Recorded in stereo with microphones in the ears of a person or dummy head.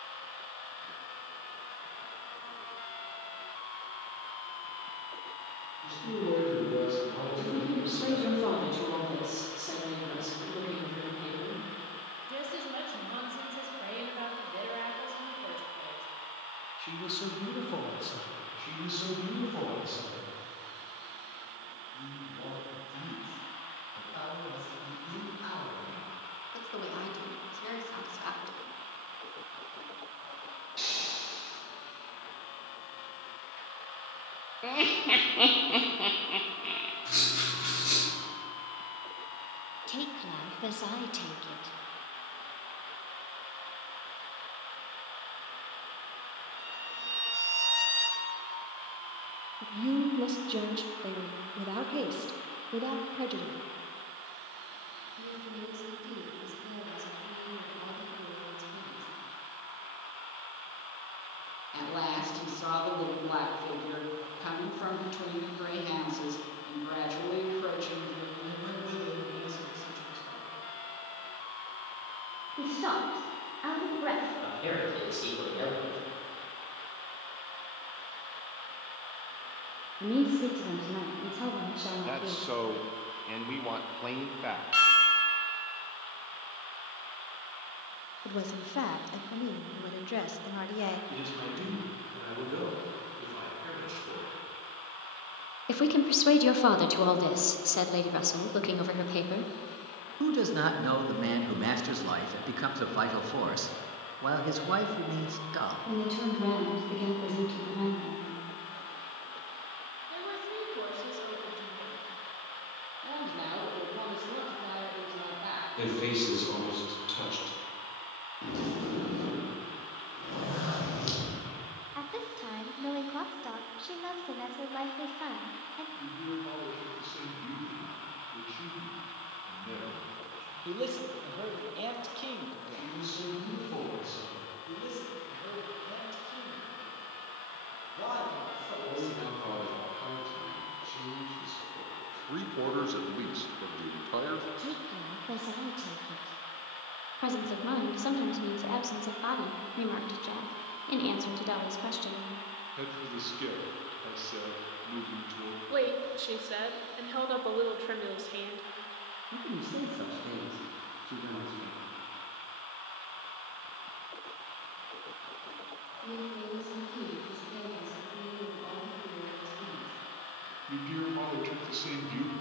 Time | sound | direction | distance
5.8 | a man speaking | 90° left | 3.5 m
7.4 | a woman speaking | 15° left (ahead or behind) | 3.5 m
12.3 | a woman speaking | 40° right (ahead or behind) | 1.1 m
16.8 | a man speaking | 30° left (ahead or behind) | 1.4 m
18.6 | a man speaking | centre (ahead or behind) | 3 m
21.9 | a man speaking | 70° left (ahead or behind) | 3.5 m
26.5 | a woman speaking | 85° left | 1.3 m
30.8 | frying | centre (ahead or behind) | 2.5 m
34.6 | laughter | 5° left (ahead or behind) | 0.7 m
37.0 | writing | 45° left (ahead or behind) | 2 m
39.9 | a woman speaking | 40° left (ahead or behind) | 0.6 m
46.6 | a violin | 5° right (ahead or behind) | 2.5 m
49.6 | a woman speaking | 25° right (ahead or behind) | 0.8 m
55.2 | a woman speaking | 80° right | 1.9 m
61.7 | a woman speaking | 90° left | 1.5 m
68.4 | a man speaking | 85° right | 2 m
72.6 | a woman speaking | 5° right (ahead or behind) | 1.5 m
74.4 | a man speaking | 35° left (ahead or behind) | 2.5 m
80.0 | a woman speaking | 5° right (ahead or behind) | 0.7 m
82.0 | a man speaking | 5° right (ahead or behind) | 0.6 m
84.7 | a chime | 10° right (ahead or behind) | 2.5 m
88.2 | a woman speaking | 80° left | 0.6 m
91.1 | a man speaking | 75° right (ahead or behind) | 2.5 m
95.7 | a woman speaking | 75° left (ahead or behind) | 0.8 m
100.2 | a man speaking | 65° right (ahead or behind) | 0.7 m
105.8 | a woman speaking | 5° left (ahead or behind) | 2.5 m
110.1 | a woman speaking | 60° right (ahead or behind) | 1.4 m
113.0 | a man speaking | 45° right (ahead or behind) | 0.8 m
115.8 | a man speaking | 55° left (ahead or behind) | 3 m
118.4 | a zipper | 70° left (ahead or behind) | 2.5 m
122.0 | a woman speaking | 5° right (ahead or behind) | 0.8 m
126.0 | a man speaking | 35° left (ahead or behind) | 4 m
130.7 | a man speaking | 30° right (ahead or behind) | 0.9 m
132.7 | a man speaking | 70° left (ahead or behind) | 2.5 m
134.7 | a man speaking | 80° left | 1.7 m
138.8 | a man speaking | 85° left | 3.5 m
142.3 | a man speaking | 65° right (ahead or behind) | 0.8 m
144.6 | a woman speaking | 30° right (ahead or behind) | 0.6 m
147.2 | a woman speaking | 75° left (ahead or behind) | 0.9 m
152.8 | a man speaking | 55° right (ahead or behind) | 1.1 m
155.7 | a woman speaking | 45° right (ahead or behind) | 0.5 m
159.3 | a man speaking | 60° right (ahead or behind) | 0.8 m
166.0 | a woman speaking | 10° left (ahead or behind) | 3.5 m
170.7 | a man speaking | 50° right (ahead or behind) | 1.4 m